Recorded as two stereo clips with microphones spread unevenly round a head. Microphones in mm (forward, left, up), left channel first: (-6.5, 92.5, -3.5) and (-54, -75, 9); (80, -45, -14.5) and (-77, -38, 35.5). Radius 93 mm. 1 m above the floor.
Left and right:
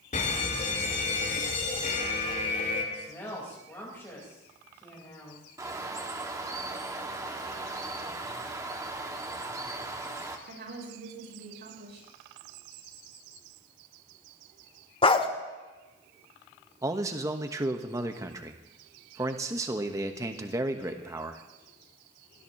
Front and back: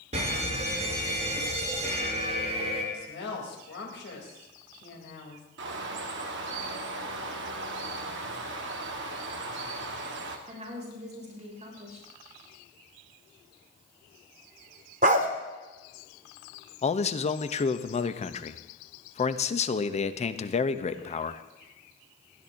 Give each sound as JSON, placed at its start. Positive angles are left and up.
{"t": 0.1, "sound": "a fire alarm", "azimuth_deg": 115, "distance_m": 3.0}
{"t": 2.9, "sound": "a woman speaking", "azimuth_deg": -5, "distance_m": 4.0}
{"t": 5.6, "sound": "a bird", "azimuth_deg": 180, "distance_m": 1.9}
{"t": 10.5, "sound": "a woman speaking", "azimuth_deg": -135, "distance_m": 8.5}
{"t": 15.0, "sound": "a dog barking", "azimuth_deg": 135, "distance_m": 1.3}
{"t": 16.8, "sound": "a man speaking", "azimuth_deg": -30, "distance_m": 1.0}